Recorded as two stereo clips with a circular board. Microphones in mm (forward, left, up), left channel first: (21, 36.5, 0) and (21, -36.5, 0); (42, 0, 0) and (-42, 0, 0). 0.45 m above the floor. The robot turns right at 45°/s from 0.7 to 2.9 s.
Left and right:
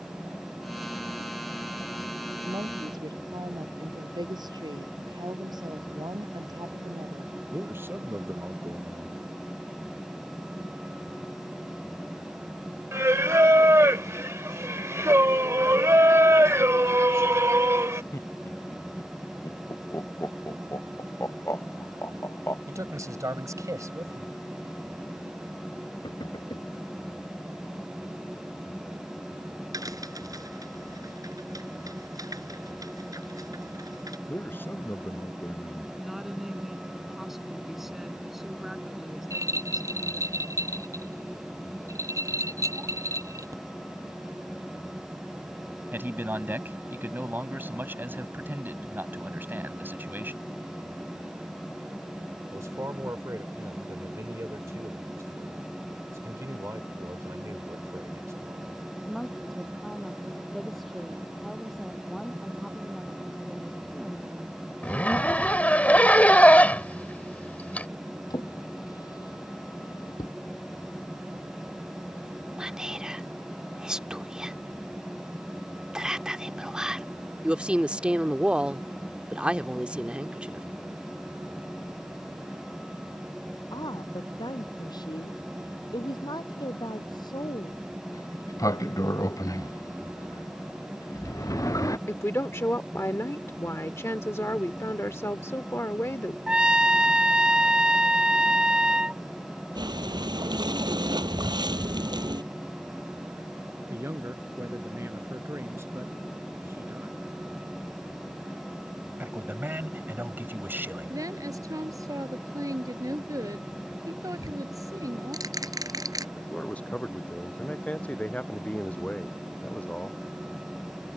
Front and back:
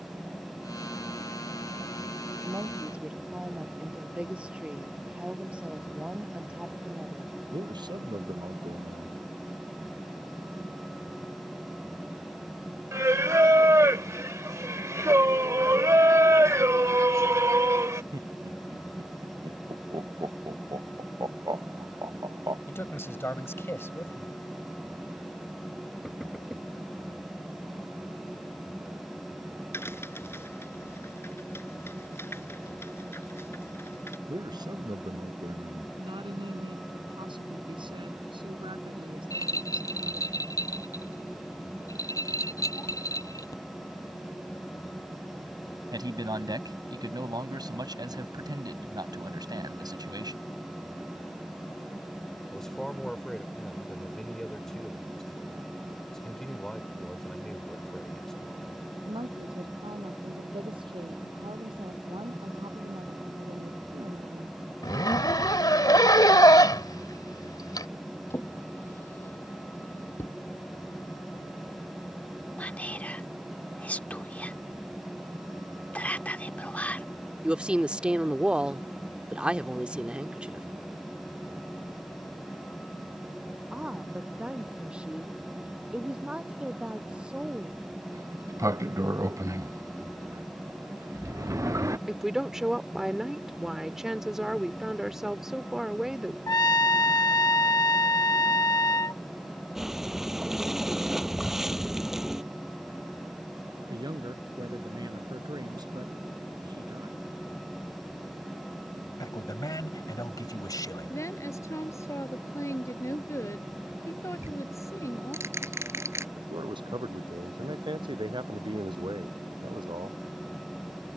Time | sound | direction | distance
2.4 | a woman speaking | 125° right | ?
7.5 | a man speaking | 150° right | ?
12.9 | singing | 135° right | ?
18.1 | laughter | 140° left | ?
22.7 | a man speaking | 55° right | ?
26.0 | knocking | 90° left | ?
29.7 | a crack | 60° right | ?
34.3 | a man speaking | 150° left | ?
36.0 | a woman speaking | straight behind | ?
39.3 | a rattle | 45° right | ?
45.9 | a man speaking | 150° right | ?
52.5 | a man speaking | 80° right | ?
59.1 | a woman speaking | 175° left | ?
64.8 | a zipper | 25° left | ?
68.3 | a drawer | 60° left | ?
72.6 | whispering | 30° right | ?
77.4 | a woman speaking | 130° right | ?
83.7 | a woman speaking | 100° left | ?
88.1 | a sliding door | 130° left | ?
92.1 | a woman speaking | 100° left | ?
96.5 | a trumpet | 20° right | ?
99.8 | breathing | 95° right | ?
103.9 | a man speaking | 145° right | ?
109.2 | a man speaking | 35° right | ?
111.1 | a woman speaking | 55° right | ?
114.4 | ticking | 120° right | ?
116.4 | a man speaking | 160° left | ?